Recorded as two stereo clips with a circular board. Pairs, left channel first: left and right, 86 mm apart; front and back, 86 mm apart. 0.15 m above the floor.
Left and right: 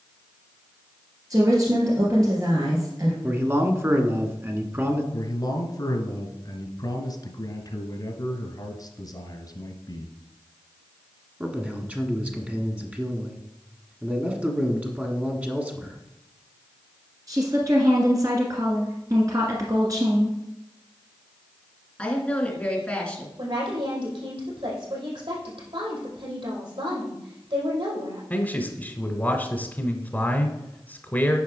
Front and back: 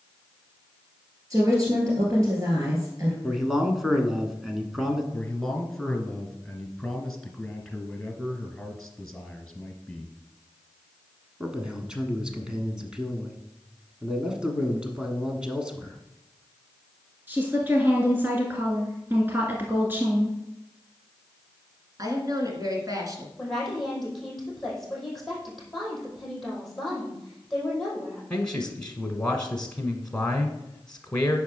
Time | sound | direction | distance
1.3 | a woman speaking | 130° right | 2.5 m
3.2 | a man speaking | 100° right | 1.1 m
5.1 | a man speaking | 80° left | 1.5 m
11.4 | a man speaking | 115° right | 1.2 m
17.3 | a woman speaking | 120° right | 1.5 m
22.0 | a woman speaking | 165° left | 2.0 m
23.4 | a woman speaking | 90° right | 4.5 m
28.3 | a man speaking | 55° left | 1.1 m